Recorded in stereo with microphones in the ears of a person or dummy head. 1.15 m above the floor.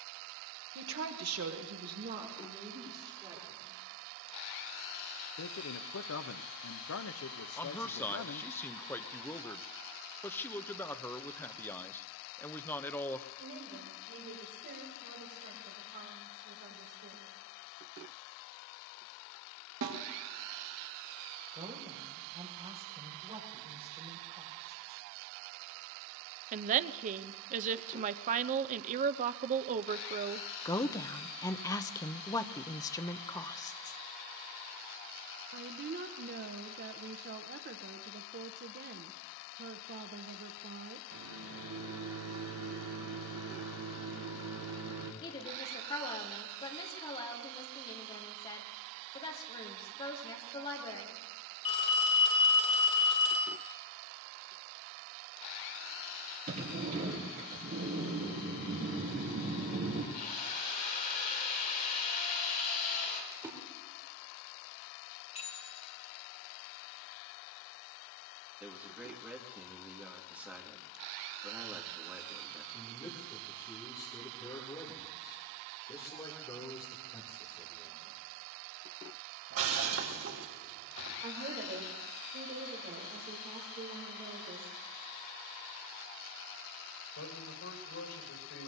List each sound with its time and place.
0.8 s a woman speaking: 55° right (ahead or behind), 1.5 m; by 3.8 s 20° right (ahead or behind), 4 m
5.4 s a man speaking: 85° left, 0.7 m
7.6 s a man speaking: 15° left (ahead or behind), 0.6 m
13.4 s a woman speaking: 55° right (ahead or behind), 5 m
19.8 s a snare drum: 70° right (ahead or behind), 2.5 m
21.5 s a woman speaking: 30° right (ahead or behind), 5 m
26.5 s a woman speaking: 40° right (ahead or behind), 0.6 m
30.6 s a woman speaking: 25° left (ahead or behind), 0.7 m
35.5 s a woman speaking: 45° right (ahead or behind), 0.6 m
41.1 s a microwave: 75° right (ahead or behind), 1.7 m
45.2 s a woman speaking: 30° left (ahead or behind), 2.5 m
51.6 s a phone ringing: 35° left (ahead or behind), 3 m
56.5 s a sliding door: 40° right (ahead or behind), 4 m
60.1 s a drill: 55° left (ahead or behind), 5 m
63.3 s a splash: 15° right (ahead or behind), 3.5 m
65.3 s a bell: 30° left (ahead or behind), 1.0 m
68.6 s a man speaking: 5° right (ahead or behind), 1.6 m
72.7 s a man speaking: 30° left (ahead or behind), 2.5 m
79.5 s breaking glass: 75° right (ahead or behind), 2.5 m
81.2 s a woman speaking: 45° right (ahead or behind), 3.5 m
87.2 s a man speaking: 85° left, 5.5 m